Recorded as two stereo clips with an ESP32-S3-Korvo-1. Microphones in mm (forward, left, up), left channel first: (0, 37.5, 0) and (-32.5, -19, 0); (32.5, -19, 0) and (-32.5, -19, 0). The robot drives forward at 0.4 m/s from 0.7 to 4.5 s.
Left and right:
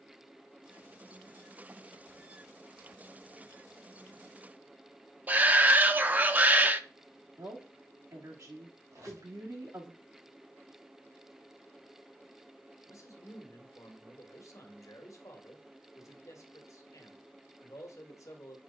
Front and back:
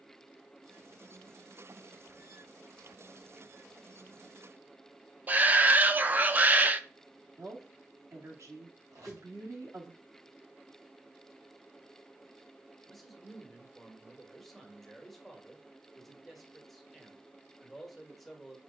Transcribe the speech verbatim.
Health, energy, the beauty of. Missus Moon informed her that her son, Jerry's father, was a desperate scamp, and also that several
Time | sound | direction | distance
5.3 | a shout | 150° right | 0.6 m
7.4 | a woman speaking | 145° right | 1.9 m
8.9 | a squeak | 155° right | 2.5 m
12.9 | a man speaking | 85° left | 1.4 m